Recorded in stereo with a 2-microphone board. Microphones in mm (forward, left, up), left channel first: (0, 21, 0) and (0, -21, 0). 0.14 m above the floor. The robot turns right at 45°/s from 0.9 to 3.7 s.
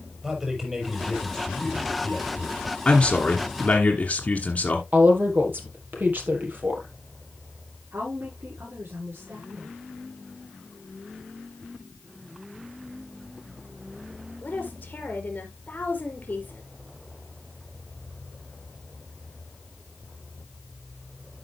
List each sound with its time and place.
0.2 s a man speaking: straight ahead, 5 m; by 2.7 s 80° left, 5 m
2.9 s a man speaking: 75° left, 1.7 m; by 4.8 s 110° left, 1.7 m
4.9 s a woman speaking: 55° right (ahead or behind), 4 m
7.9 s a woman speaking: 65° right (ahead or behind), 6.5 m
14.4 s a woman speaking: 45° left (ahead or behind), 3.5 m